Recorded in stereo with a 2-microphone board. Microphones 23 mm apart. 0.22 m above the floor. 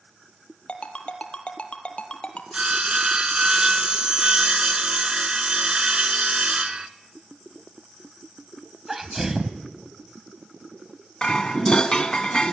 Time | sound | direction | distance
0.7 | a ringtone | 50° left (ahead or behind) | 2.5 m
2.5 | sawing | 35° right (ahead or behind) | 0.9 m
8.9 | a sneeze | 20° right (ahead or behind) | 1.1 m
11.2 | dishes clattering | 30° left (ahead or behind) | 1.1 m